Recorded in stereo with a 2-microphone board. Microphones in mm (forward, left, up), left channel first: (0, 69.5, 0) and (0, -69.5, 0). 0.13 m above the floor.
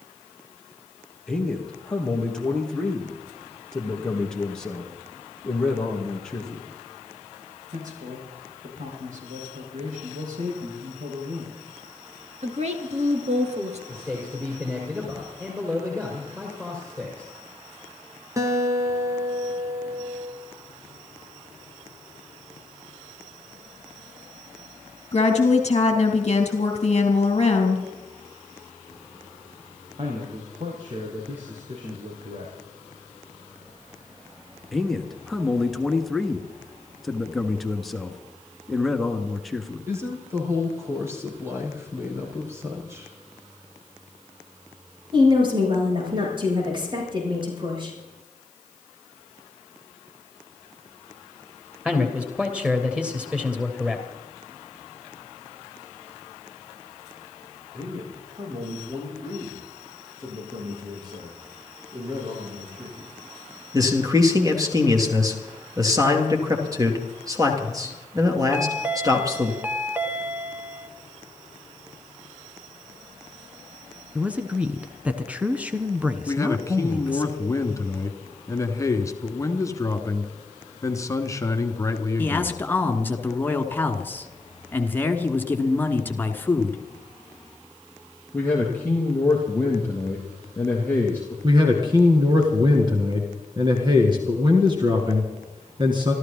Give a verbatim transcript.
Dang it, I'm only twenty-three, said Montgomery to himself, and read on more cheerfully. Henceforth, the promise of expropriation will save you from total ruin. A great blue bowl full of stakes to be connected above and below the gun by crossed stakes. Gradually, Tad now began to work the animal around. Heinrich was quite sure that his suspicions were correct. Dang it, I'm only twenty-three, said Montgomery to himself, and read on more cheerfully. Isn't the whole course of life made up of such? He knows me well enough not to have expected me to push. Heinrich was quite sure that his suspicions were correct. Dang it, I'm only twenty-three, said Montgomery to himself, and read on more cheerfully. This increasing abstemiousness, the sign of decrepitude, slackens, and at last stops the... It was agreed that the truce should embrace... We had a keen north wind tonight, and a haze, but wind is dropping, and sun shining brightly again. He asked alms at the royal palace, and there he was given money to buy food. We had a keen north wind tonight, and a haze. We had a keen north wind tonight, and a haze, but wind is dropping, and sun...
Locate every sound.
1.3 s a man speaking: 5° left (ahead or behind), 4 m
7.7 s a man speaking: 70° right (ahead or behind), 6 m
12.4 s a woman speaking: 55° right (ahead or behind), 2.5 m
13.9 s a man speaking: 20° right (ahead or behind), 4.5 m
18.4 s a guitar: 25° right (ahead or behind), 1.8 m
25.1 s a woman speaking: 45° left (ahead or behind), 3 m
30.0 s a man speaking: 55° right (ahead or behind), 4.5 m
34.7 s a man speaking: centre (ahead or behind), 1.6 m
39.9 s a woman speaking: 20° right (ahead or behind), 5.5 m
45.1 s a woman speaking: 35° right (ahead or behind), 7 m
51.9 s a man speaking: 10° right (ahead or behind), 3 m
57.7 s a man speaking: 35° right (ahead or behind), 8 m
63.7 s a man speaking: 25° right (ahead or behind), 3 m
68.5 s a chime: 10° right (ahead or behind), 0.7 m
74.2 s a man speaking: 10° right (ahead or behind), 1.1 m
76.3 s a man speaking: 20° left (ahead or behind), 1.5 m
82.2 s a man speaking: 15° left (ahead or behind), 1.6 m
88.3 s a man speaking: 15° left (ahead or behind), 3 m
91.4 s a man speaking: 30° right (ahead or behind), 2 m